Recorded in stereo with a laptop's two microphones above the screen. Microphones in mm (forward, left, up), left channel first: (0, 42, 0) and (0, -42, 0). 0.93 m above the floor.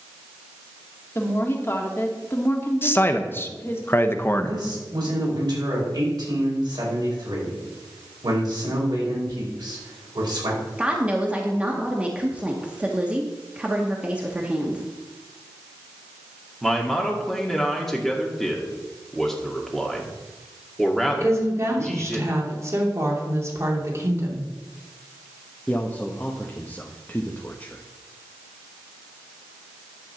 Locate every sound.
1.1 s a woman speaking: 30° left (ahead or behind), 1.9 m
2.8 s a man speaking: 25° left (ahead or behind), 0.6 m
4.4 s a man speaking: 60° right (ahead or behind), 5 m
10.8 s a woman speaking: 15° right (ahead or behind), 0.9 m
16.6 s a man speaking: 5° left (ahead or behind), 1.7 m
21.2 s a woman speaking: 35° right (ahead or behind), 2.5 m
25.7 s a man speaking: 20° left (ahead or behind), 0.9 m